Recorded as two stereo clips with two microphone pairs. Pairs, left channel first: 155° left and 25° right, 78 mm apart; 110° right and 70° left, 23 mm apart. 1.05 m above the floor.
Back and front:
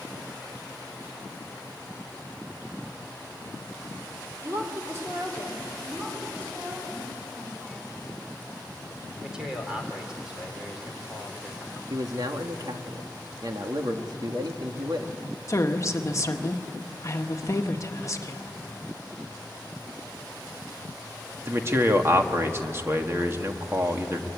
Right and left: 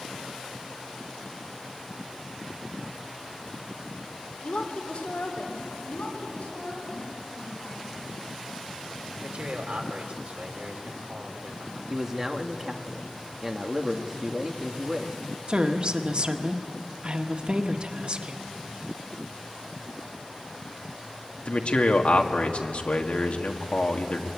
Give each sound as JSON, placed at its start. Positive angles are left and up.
{"t": 4.4, "sound": "a woman speaking", "azimuth_deg": -80, "distance_m": 4.0}
{"t": 5.9, "sound": "a woman speaking", "azimuth_deg": -90, "distance_m": 9.0}
{"t": 9.1, "sound": "a man speaking", "azimuth_deg": 55, "distance_m": 3.5}
{"t": 11.9, "sound": "a man speaking", "azimuth_deg": 5, "distance_m": 1.8}
{"t": 15.5, "sound": "a woman speaking", "azimuth_deg": 110, "distance_m": 1.6}
{"t": 21.4, "sound": "a man speaking", "azimuth_deg": -85, "distance_m": 1.6}